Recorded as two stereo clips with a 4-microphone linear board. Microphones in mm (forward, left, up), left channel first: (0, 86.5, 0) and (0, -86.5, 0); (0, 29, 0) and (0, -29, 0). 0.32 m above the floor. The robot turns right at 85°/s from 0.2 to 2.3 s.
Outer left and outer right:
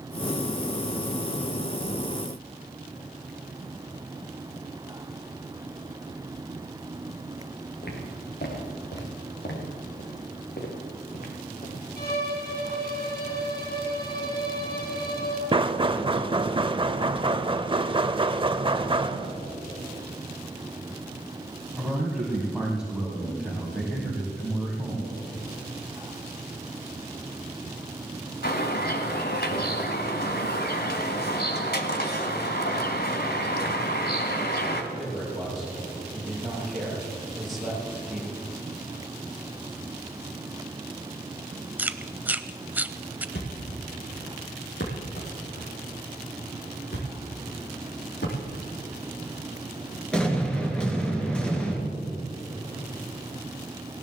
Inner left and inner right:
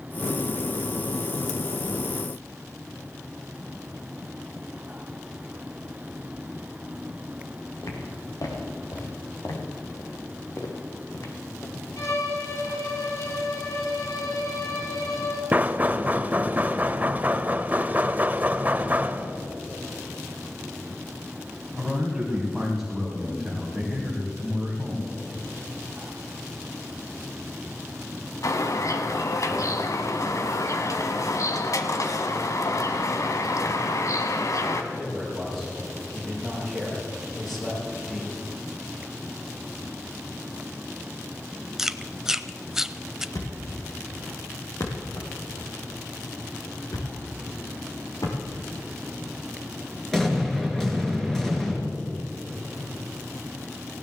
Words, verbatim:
Finds the road in town. They entered it and were at home. Where it was. He did not care. He slept deep.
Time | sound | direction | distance
7.8 | footsteps | 70° left (ahead or behind) | 4 m
12.0 | a violin | 65° left (ahead or behind) | 3 m
15.5 | knocking | 30° right (ahead or behind) | 0.7 m
21.8 | a man speaking | 5° right (ahead or behind) | 2.5 m
28.4 | a bird | 65° left (ahead or behind) | 1.4 m
34.9 | a man speaking | centre (ahead or behind) | 7 m
41.8 | chewing | 10° right (ahead or behind) | 0.5 m
43.4 | a thud | 80° left | 4 m
50.1 | an explosion | 5° left (ahead or behind) | 3 m